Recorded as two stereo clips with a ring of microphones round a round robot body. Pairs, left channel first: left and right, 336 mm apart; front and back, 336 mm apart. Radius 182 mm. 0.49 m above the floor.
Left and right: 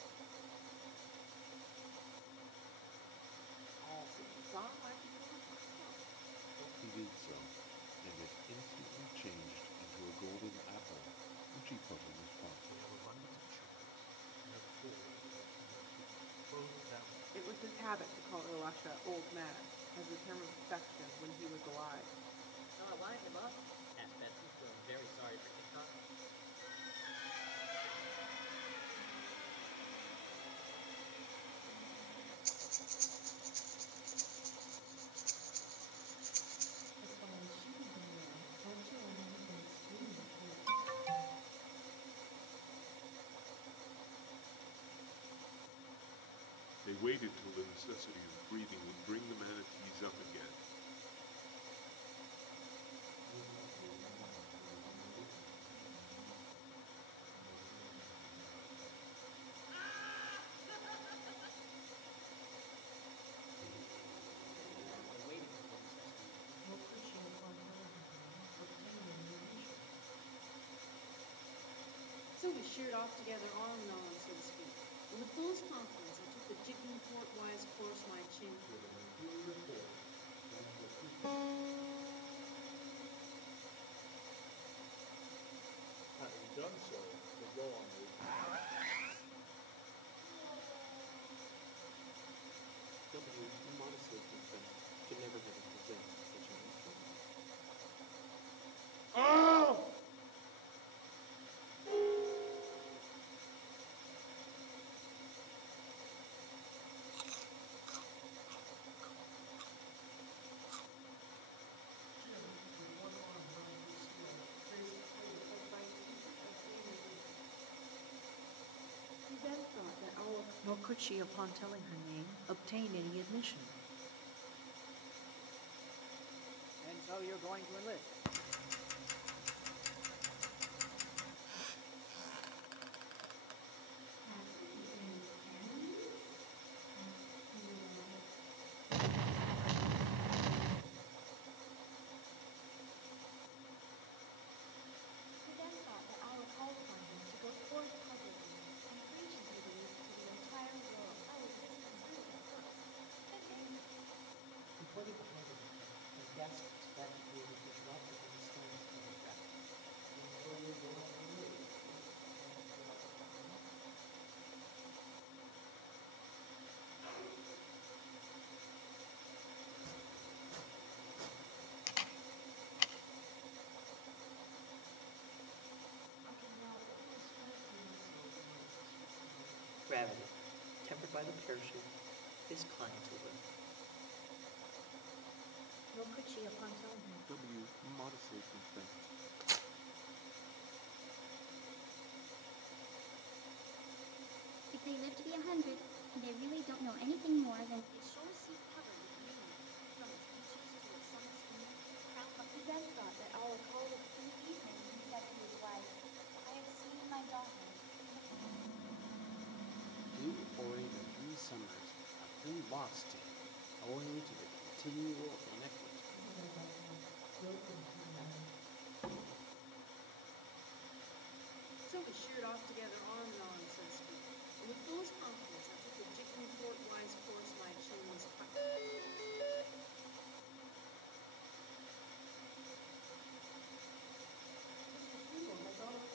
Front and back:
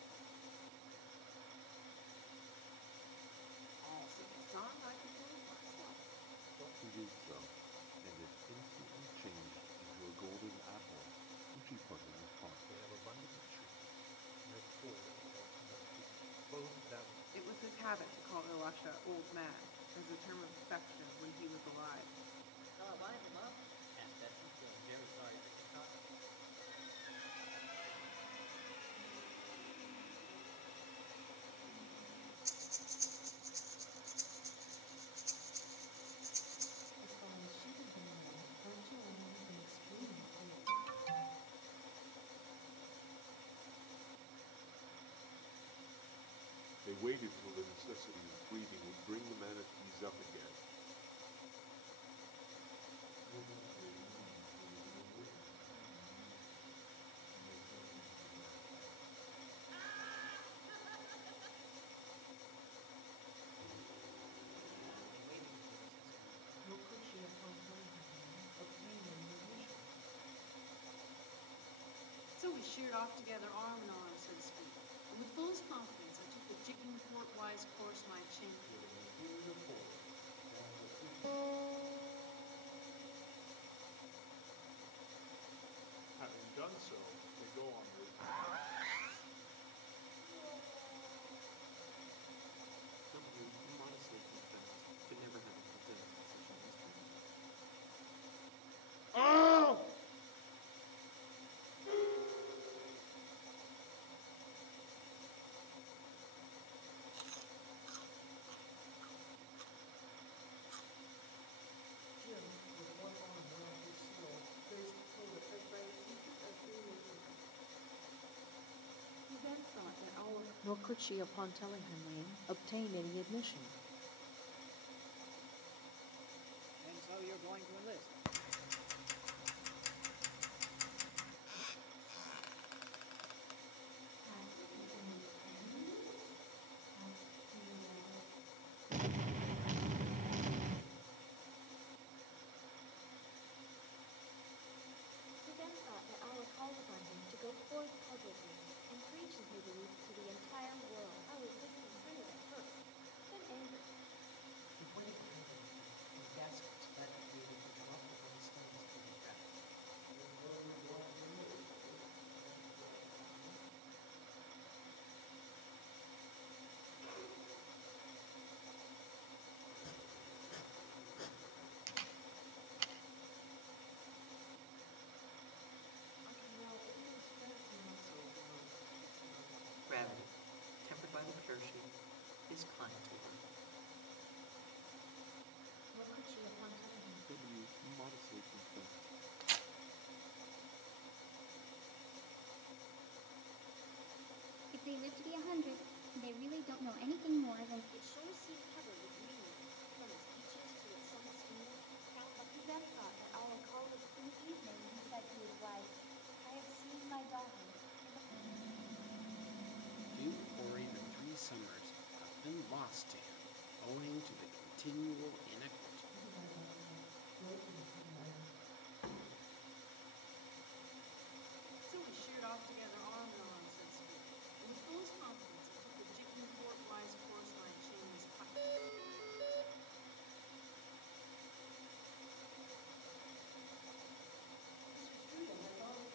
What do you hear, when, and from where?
3.8 s a woman speaking: 20° left, 1.2 m; by 6.7 s 105° right, 1.9 m
6.8 s a man speaking: 110° left, 0.7 m
12.7 s a man speaking: 95° right, 1.8 m
17.3 s a woman speaking: 5° right, 1.0 m
22.8 s a man speaking: 135° left, 3 m
26.6 s a squeak: 70° left, 1.0 m
32.5 s breathing: 100° right, 1.4 m
37.0 s a woman speaking: 25° right, 4 m
40.7 s an alarm: 170° right, 2.5 m
46.9 s a man speaking: 105° left, 1.0 m
53.2 s a man speaking: 50° right, 7.5 m
59.7 s laughter: 135° left, 7 m
63.6 s a microwave: 20° right, 5.5 m
65.1 s a man speaking: 145° left, 4.5 m
66.6 s a woman speaking: 90° left, 5.5 m
72.4 s a woman speaking: 30° left, 1.8 m
78.7 s a man speaking: 30° left, 3 m
81.2 s a guitar: 140° left, 3.5 m
86.2 s a man speaking: 20° left, 1.4 m
88.2 s a zipper: 160° right, 0.7 m
90.2 s a man speaking: 95° left, 4 m
93.1 s a man speaking: 155° right, 2 m
99.1 s a scream: 40° right, 1.1 m
101.8 s a piano: 20° left, 3 m
107.1 s chewing: 125° right, 1.3 m
112.2 s a woman speaking: 65° right, 8 m
115.5 s a woman speaking: 50° right, 5 m
119.3 s a woman speaking: 145° right, 2.0 m
120.6 s a woman speaking: 75° right, 0.9 m
126.8 s a man speaking: 165° left, 0.7 m
128.2 s ticking: 45° left, 0.6 m
131.5 s a squeak: 40° right, 1.4 m
134.2 s a woman speaking: 45° left, 7.5 m
138.9 s an explosion: 110° right, 1.1 m
145.5 s a woman speaking: 90° right, 2.5 m
151.3 s a woman speaking: 85° right, 4 m
154.8 s a man speaking: 20° right, 2.5 m
160.1 s a man speaking: 10° right, 9 m
167.0 s a clunk: 70° left, 5 m
169.7 s chopping: 50° right, 1.2 m
171.9 s a camera shutter: 125° left, 0.9 m
176.2 s a woman speaking: 35° right, 5 m
179.9 s a man speaking: 155° right, 2 m
185.9 s a woman speaking: 145° left, 3.5 m
187.3 s a man speaking: 160° right, 0.7 m
189.4 s tearing paper: 170° right, 0.6 m
194.7 s a woman speaking: 130° right, 1.2 m
197.9 s a woman speaking: 70° right, 2 m
202.5 s a woman speaking: 150° right, 2 m
204.2 s a woman speaking: 85° right, 4.5 m
208.3 s typing on a keyboard: 110° left, 2.5 m
210.1 s a man speaking: 20° left, 0.8 m
216.1 s a woman speaking: 80° left, 7 m
219.0 s a door slam: 5° left, 5 m
221.9 s a woman speaking: 140° left, 2.5 m
228.6 s a doorbell: 135° left, 1.4 m
234.9 s a woman speaking: 5° right, 7 m